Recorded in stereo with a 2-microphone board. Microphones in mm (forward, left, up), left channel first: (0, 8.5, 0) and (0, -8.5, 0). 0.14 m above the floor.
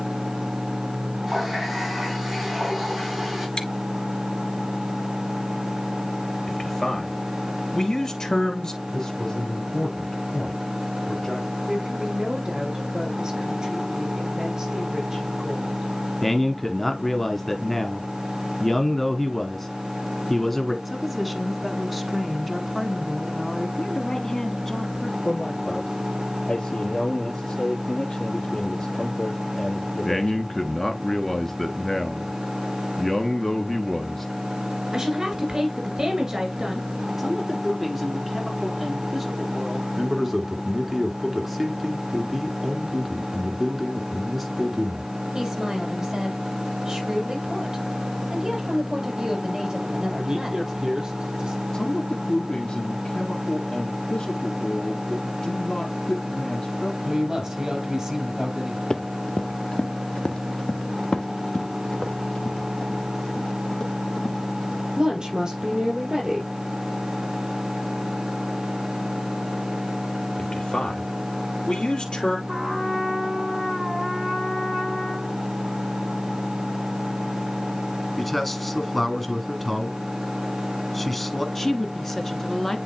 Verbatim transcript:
fifty-five. We use terms. This was an important point. There can be no doubt about this country being immensely rich in gold. Banion could not realize that now, young though he was, he was a rich. Suppositions that look strange are pardonable in our. You're the right hand of John Perkins. For my part, I see no necessary connection between this comfort and. Banion could not realize that now, young though he was. I shall have to pay for the damage I've done. Some of the groupings in the chemical and physical world. Members of the Committee of Public Safety will be on duty in the building of the Municipal Duma. He smiled and said, shrewdly put. And yet from the point of view of the native of another planet. Appears some of the groupings in the chemical and physical world that do not fit man's purpose. Oh, you must. He ought to be seen without any. Lunch must be nearly ready. fifty-five. We use term. He tests the flowers with her tongue. She sl- She would be such a delight.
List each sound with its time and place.
1.3 s a running tap: 15° right (ahead or behind), 6.5 m
3.6 s chewing: 50° left (ahead or behind), 2.5 m
6.5 s a man speaking: 45° left (ahead or behind), 2.5 m
8.9 s a man speaking: 35° left (ahead or behind), 2.5 m
11.7 s a woman speaking: 45° right (ahead or behind), 7 m
16.2 s a man speaking: 15° left (ahead or behind), 1.1 m
20.9 s a woman speaking: 5° left (ahead or behind), 1.1 m
23.8 s a woman speaking: 40° left (ahead or behind), 2.5 m
25.2 s a man speaking: 60° left (ahead or behind), 3 m
30.1 s a man speaking: 25° left (ahead or behind), 1.6 m
34.9 s a woman speaking: 35° right (ahead or behind), 1.9 m
37.2 s a man speaking: 5° right (ahead or behind), 3.5 m
40.0 s a man speaking: centre (ahead or behind), 2.0 m
45.3 s a woman speaking: 30° right (ahead or behind), 5 m
50.2 s a man speaking: 50° right (ahead or behind), 5 m
51.7 s a man speaking: 60° left (ahead or behind), 2.5 m
57.0 s a man speaking: 35° right (ahead or behind), 4.5 m
58.9 s running footsteps: 50° left (ahead or behind), 1.0 m; by 64.8 s 55° left (ahead or behind), 3 m
65.0 s a woman speaking: 50° right (ahead or behind), 5.5 m
70.4 s a man speaking: 70° left (ahead or behind), 3 m
72.5 s a trumpet: 20° right (ahead or behind), 8 m
78.2 s a man speaking: 15° left (ahead or behind), 1.7 m
81.5 s a woman speaking: 25° left (ahead or behind), 1.4 m